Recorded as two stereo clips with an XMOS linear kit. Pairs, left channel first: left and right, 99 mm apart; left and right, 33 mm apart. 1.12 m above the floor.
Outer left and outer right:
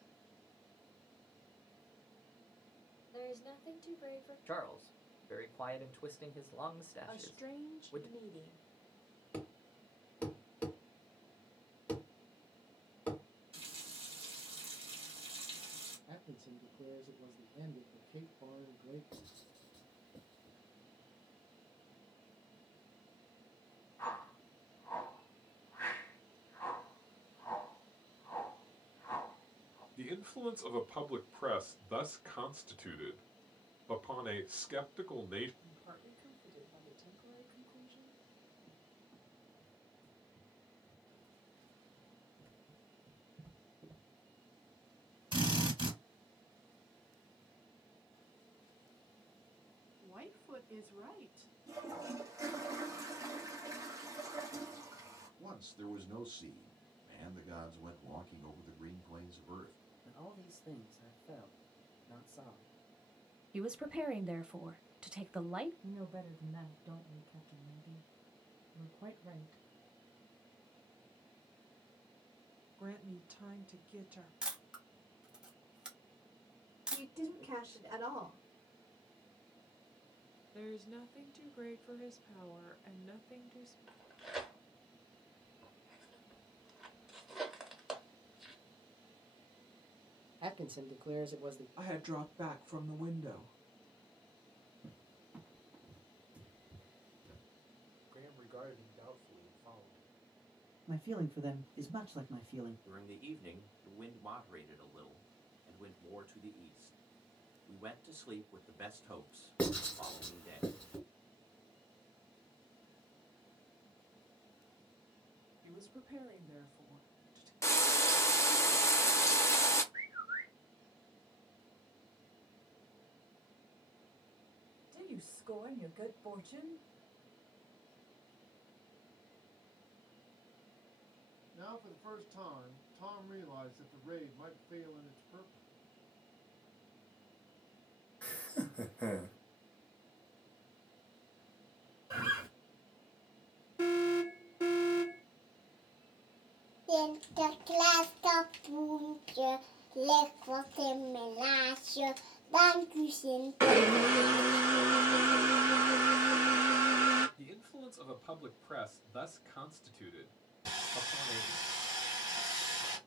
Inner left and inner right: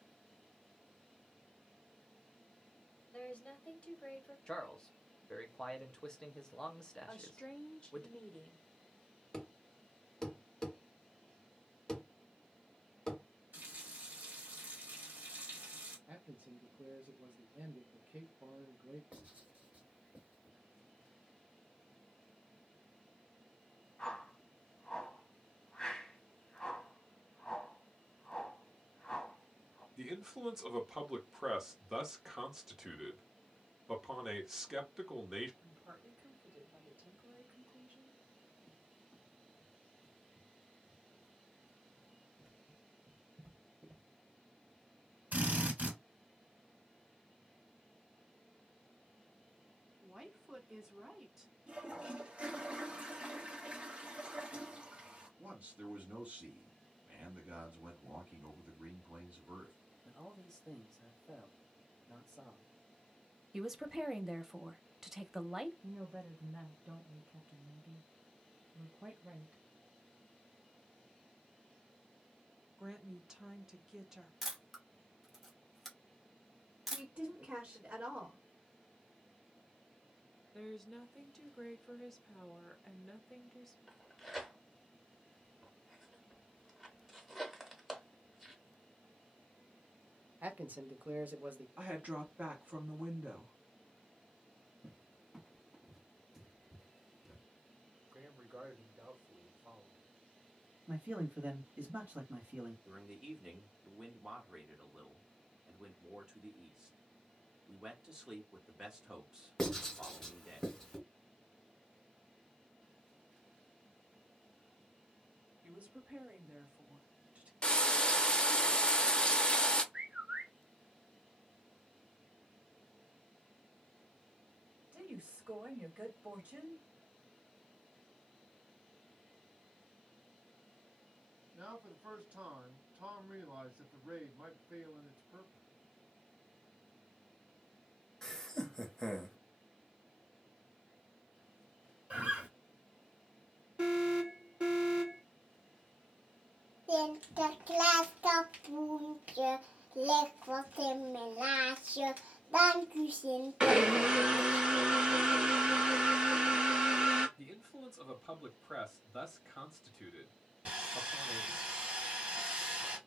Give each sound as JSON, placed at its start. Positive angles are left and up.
{"t": 3.1, "sound": "a woman speaking", "side_deg": 40, "distance_m": 0.8}
{"t": 4.5, "sound": "a man speaking", "side_deg": 20, "distance_m": 0.7}
{"t": 7.1, "sound": "a woman speaking", "side_deg": 30, "distance_m": 0.7}
{"t": 9.3, "sound": "a thud", "side_deg": 15, "distance_m": 0.8}
{"t": 13.5, "sound": "a running tap", "side_deg": -75, "distance_m": 1.1}
{"t": 16.1, "sound": "a man speaking", "side_deg": -50, "distance_m": 0.6}
{"t": 19.1, "sound": "writing", "side_deg": -45, "distance_m": 1.5}
{"t": 24.0, "sound": "a whoosh", "side_deg": 20, "distance_m": 1.0}
{"t": 30.0, "sound": "a man speaking", "side_deg": -15, "distance_m": 0.8}
{"t": 35.6, "sound": "a woman speaking", "side_deg": -50, "distance_m": 1.5}
{"t": 38.7, "sound": "a cupboard door", "side_deg": -20, "distance_m": 0.5}
{"t": 45.3, "sound": "a drill", "side_deg": -55, "distance_m": 1.3}
{"t": 50.0, "sound": "a woman speaking", "side_deg": -15, "distance_m": 0.8}
{"t": 51.7, "sound": "a toilet flushing", "side_deg": -35, "distance_m": 0.8}
{"t": 55.4, "sound": "a man speaking", "side_deg": -50, "distance_m": 1.6}
{"t": 60.0, "sound": "a man speaking", "side_deg": 15, "distance_m": 0.8}
{"t": 63.5, "sound": "a woman speaking", "side_deg": -10, "distance_m": 0.5}
{"t": 65.8, "sound": "a woman speaking", "side_deg": -35, "distance_m": 0.7}
{"t": 72.8, "sound": "a woman speaking", "side_deg": -15, "distance_m": 0.7}
{"t": 74.4, "sound": "a camera shutter", "side_deg": -10, "distance_m": 0.9}
{"t": 76.9, "sound": "a woman speaking", "side_deg": -40, "distance_m": 1.3}
{"t": 80.5, "sound": "a woman speaking", "side_deg": 0, "distance_m": 0.7}
{"t": 83.9, "sound": "tearing paper", "side_deg": -5, "distance_m": 0.8}
{"t": 90.4, "sound": "a man speaking", "side_deg": -60, "distance_m": 0.7}
{"t": 91.8, "sound": "a woman speaking", "side_deg": -55, "distance_m": 0.9}
{"t": 94.8, "sound": "a cupboard door", "side_deg": -15, "distance_m": 0.5}
{"t": 98.1, "sound": "a man speaking", "side_deg": -55, "distance_m": 1.1}
{"t": 100.9, "sound": "a man speaking", "side_deg": -65, "distance_m": 1.2}
{"t": 102.8, "sound": "a man speaking", "side_deg": -20, "distance_m": 1.1}
{"t": 109.6, "sound": "writing", "side_deg": 10, "distance_m": 1.3}
{"t": 115.6, "sound": "a woman speaking", "side_deg": -45, "distance_m": 1.0}
{"t": 117.6, "sound": "frying", "side_deg": 30, "distance_m": 0.5}
{"t": 119.9, "sound": "a bird", "side_deg": -40, "distance_m": 0.6}
{"t": 124.9, "sound": "a woman speaking", "side_deg": -50, "distance_m": 1.5}
{"t": 131.5, "sound": "a man speaking", "side_deg": -50, "distance_m": 1.6}
{"t": 138.2, "sound": "laughter", "side_deg": 15, "distance_m": 0.9}
{"t": 142.1, "sound": "a guitar", "side_deg": -40, "distance_m": 1.5}
{"t": 143.8, "sound": "an alarm", "side_deg": -25, "distance_m": 1.9}
{"t": 146.9, "sound": "singing", "side_deg": -60, "distance_m": 1.0}
{"t": 153.6, "sound": "a blender", "side_deg": -30, "distance_m": 0.9}
{"t": 157.4, "sound": "a man speaking", "side_deg": 0, "distance_m": 1.3}
{"t": 160.7, "sound": "sawing", "side_deg": -40, "distance_m": 1.5}